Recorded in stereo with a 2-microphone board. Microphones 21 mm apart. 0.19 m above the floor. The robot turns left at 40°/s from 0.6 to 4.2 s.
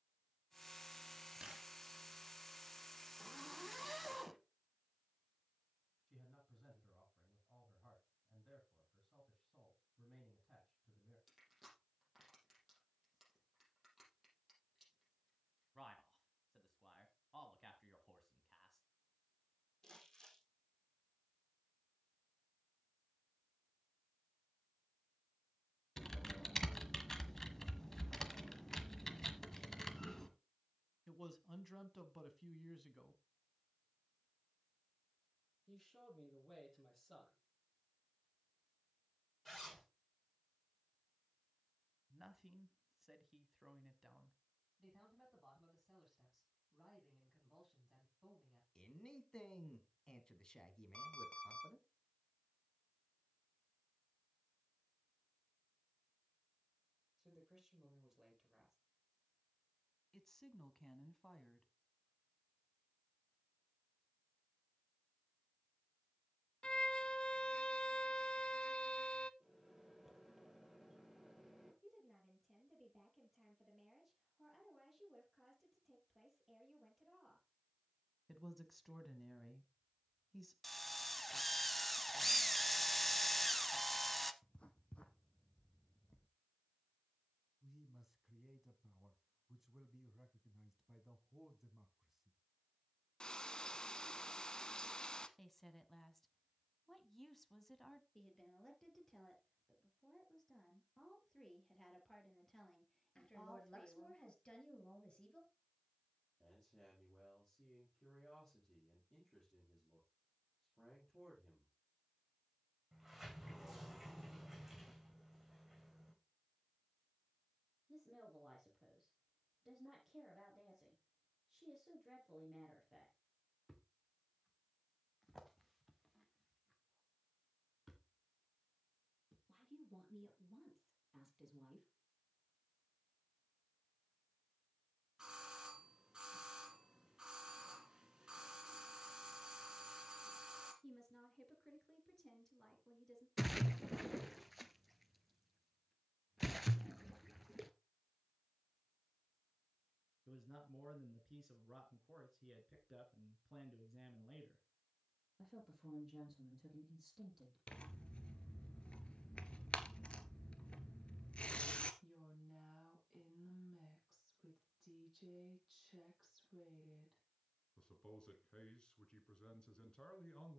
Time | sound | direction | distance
1.4 | a camera shutter | 50° right (ahead or behind) | 4 m
3.2 | a zipper | 10° left (ahead or behind) | 0.8 m
6.1 | a man speaking | 15° left (ahead or behind) | 8 m
11.3 | crushing | 5° right (ahead or behind) | 6 m
15.8 | a man speaking | 5° left (ahead or behind) | 1.6 m
19.8 | crumpling | 35° left (ahead or behind) | 4 m
26.0 | typing on a keyboard | 20° left (ahead or behind) | 1.3 m
31.1 | a man speaking | centre (ahead or behind) | 1.2 m
35.7 | a man speaking | 10° left (ahead or behind) | 6.5 m
39.5 | a zipper | 10° left (ahead or behind) | 7.5 m
42.1 | a man speaking | 10° right (ahead or behind) | 1.2 m
44.8 | a man speaking | 5° right (ahead or behind) | 8 m
48.8 | a man speaking | 40° left (ahead or behind) | 1.4 m
50.9 | an alarm clock | 75° left (ahead or behind) | 1.8 m
57.2 | a man speaking | 10° right (ahead or behind) | 5.5 m
60.1 | a woman speaking | 20° left (ahead or behind) | 1.0 m
66.6 | a violin | 50° left (ahead or behind) | 0.6 m
69.4 | a microwave | 5° right (ahead or behind) | 3.5 m
71.8 | a woman speaking | centre (ahead or behind) | 5.5 m
78.3 | a woman speaking | 5° left (ahead or behind) | 1.0 m
80.6 | a drill | 5° left (ahead or behind) | 0.8 m
84.4 | writing | 80° left | 1.5 m
87.6 | a man speaking | 15° right (ahead or behind) | 1.5 m
93.2 | frying | 45° left (ahead or behind) | 0.8 m
95.4 | a woman speaking | 10° left (ahead or behind) | 1.1 m
98.2 | a woman speaking | 15° left (ahead or behind) | 3.5 m
103.2 | a woman speaking | 50° left (ahead or behind) | 4.5 m
106.4 | a man speaking | 30° left (ahead or behind) | 6 m
112.9 | a sliding door | 15° right (ahead or behind) | 5 m
117.9 | a woman speaking | 10° left (ahead or behind) | 4 m
123.7 | a thud | 10° left (ahead or behind) | 2 m
129.5 | a woman speaking | 10° right (ahead or behind) | 5.5 m
135.2 | a doorbell | 40° right (ahead or behind) | 2.5 m
140.8 | a woman speaking | 20° left (ahead or behind) | 3 m
143.4 | a splash | centre (ahead or behind) | 0.7 m
150.3 | a man speaking | centre (ahead or behind) | 2 m
155.4 | a woman speaking | 10° right (ahead or behind) | 7.5 m
157.7 | tearing paper | 75° left (ahead or behind) | 1.0 m
162.0 | a woman speaking | 5° right (ahead or behind) | 6 m
167.8 | a man speaking | 45° left (ahead or behind) | 2.5 m